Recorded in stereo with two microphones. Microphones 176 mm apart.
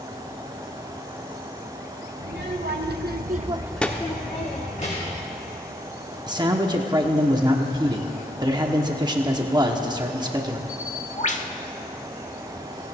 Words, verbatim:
The sound which had frightened them was not repeated, but it had been sufficient as it was to start them speculating.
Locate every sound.
2.2 s a child speaking: 75° right (ahead or behind), 2 m; by 5.3 s 50° left (ahead or behind), 2.5 m
6.3 s a man speaking: 25° right (ahead or behind), 1.2 m
10.7 s a bird: 45° left (ahead or behind), 0.9 m